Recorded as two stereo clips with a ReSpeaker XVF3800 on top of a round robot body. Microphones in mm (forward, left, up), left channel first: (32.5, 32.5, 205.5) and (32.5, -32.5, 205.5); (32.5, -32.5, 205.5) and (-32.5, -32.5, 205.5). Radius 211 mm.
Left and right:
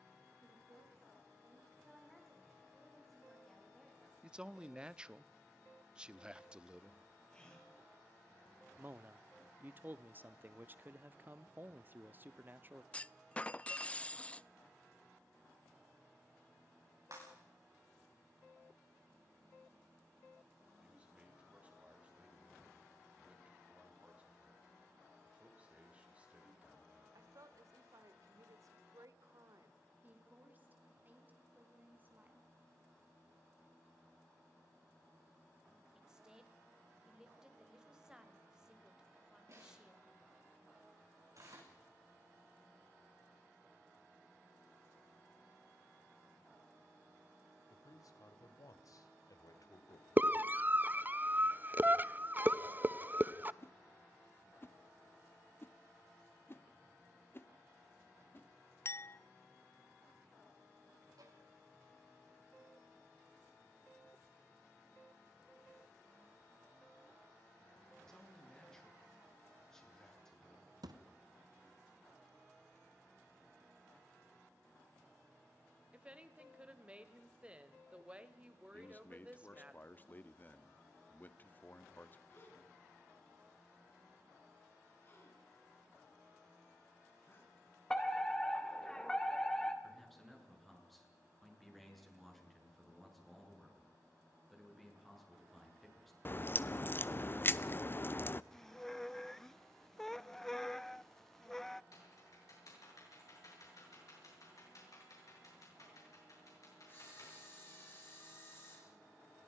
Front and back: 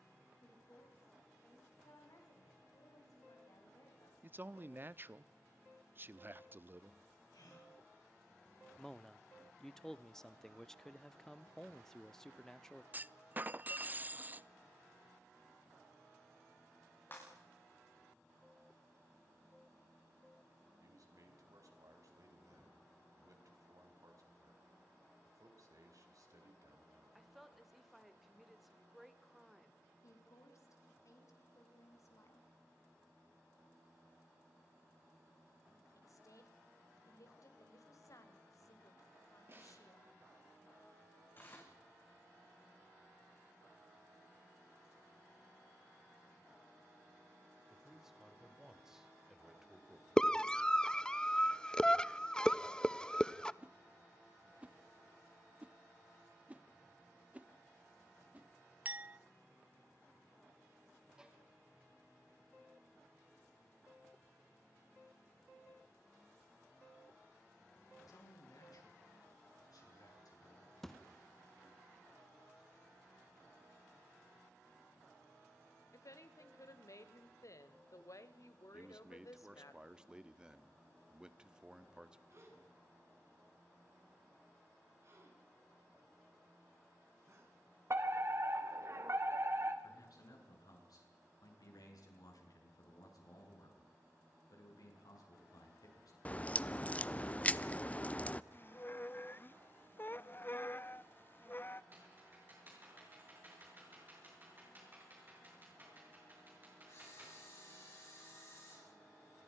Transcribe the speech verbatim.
It's only natural. She laughed a little. Mona, you told me something which could have come only through a supernatural... Use made to brush wires laid in bed, went to foreign parts with her. Folks say she studied down there. I felt as if I had committed some great crime. He forced a faint, quivering smile. Instead, he lifted the little sign of Sigurd upon his shield. The priest nodded at once and went to a book. It's only natural. She laughed a little. If anything could have made him thin, the way he worried he was over made this to wear matter. Squire's lady then, went to foreign parts. Perhaps enough of hops might be raised in Washington for the wants of all the world, but it would be impossible to find pickers there.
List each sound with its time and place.
0.4 s a woman speaking: 50° right, 4.5 m
1.8 s a woman speaking: straight ahead, 4 m
4.2 s a man speaking: 155° right, 0.9 m
7.3 s a gasp: 15° left, 6 m
8.8 s a man speaking: 75° right, 1.0 m
12.9 s a clunk: 145° left, 0.5 m
17.1 s breaking glass: 55° right, 10 m
20.8 s a man speaking: 160° right, 5 m
27.1 s a woman speaking: 90° right, 2.5 m
30.0 s a woman speaking: 30° right, 4 m
36.0 s a woman speaking: 15° right, 3 m
39.5 s a snare drum: 130° right, 7 m
41.4 s tearing paper: 55° right, 6 m
47.7 s a man speaking: 100° left, 3 m
50.2 s a scream: 65° right, 1.1 m
53.6 s a whoosh: 120° left, 1.1 m
58.9 s a clink: 125° left, 0.6 m
61.2 s a violin: 105° right, 4.5 m
68.0 s a man speaking: 10° left, 8 m
70.8 s a thud: 85° right, 1.7 m
75.9 s a woman speaking: 20° right, 2.5 m
78.7 s a man speaking: 115° left, 1.6 m
82.3 s a gasp: 140° left, 6 m
87.9 s a fire alarm: 165° left, 3.5 m
89.8 s a man speaking: straight ahead, 8 m
96.2 s a crack: 55° left, 0.9 m
98.5 s a squeak: 10° left, 0.8 m
101.9 s typing on a keyboard: 120° left, 8 m
106.9 s a camera shutter: 35° left, 8.5 m